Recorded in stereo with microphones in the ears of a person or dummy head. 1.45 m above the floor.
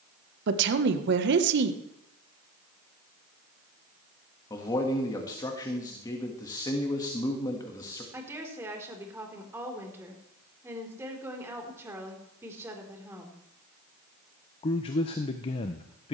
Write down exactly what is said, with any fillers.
But tell me, where is he? Avoiding the obstructions gave it the sinuous movement of the sur- I dare say I shall be coughing all winter, and instead of going out with Charlie, be shut up at home. Scrooge listened again.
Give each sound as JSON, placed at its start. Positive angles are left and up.
{"t": 0.5, "sound": "a woman speaking", "side_deg": -65, "distance_m": 1.3}
{"t": 4.5, "sound": "a man speaking", "side_deg": 15, "distance_m": 1.8}
{"t": 8.1, "sound": "a woman speaking", "side_deg": -15, "distance_m": 4.0}
{"t": 14.6, "sound": "a man speaking", "side_deg": 20, "distance_m": 0.5}